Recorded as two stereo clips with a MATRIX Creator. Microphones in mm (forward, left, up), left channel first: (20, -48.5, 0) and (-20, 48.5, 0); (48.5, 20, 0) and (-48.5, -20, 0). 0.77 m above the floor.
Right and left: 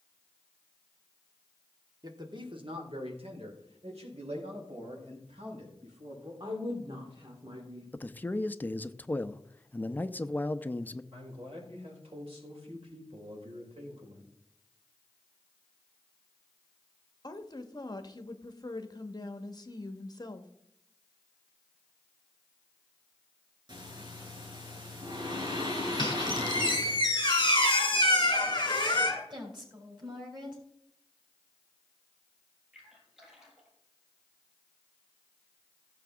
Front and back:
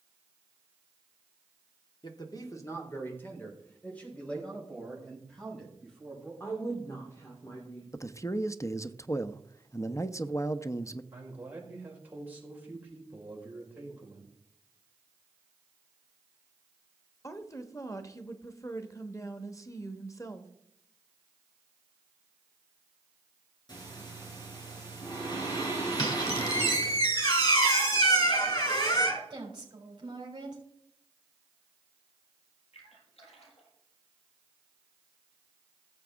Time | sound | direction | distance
2.0 | a man speaking | 65° left | 1.7 m
6.4 | a woman speaking | 80° left | 3 m
7.9 | a man speaking | 5° right | 0.6 m
11.1 | a man speaking | 130° left | 4 m
17.2 | a woman speaking | 30° right | 1.3 m
23.7 | breathing | 70° left | 4.5 m
26.0 | a squeak | 20° right | 3 m
29.3 | a woman speaking | 155° left | 3.5 m
32.7 | a splash | 30° left | 3.5 m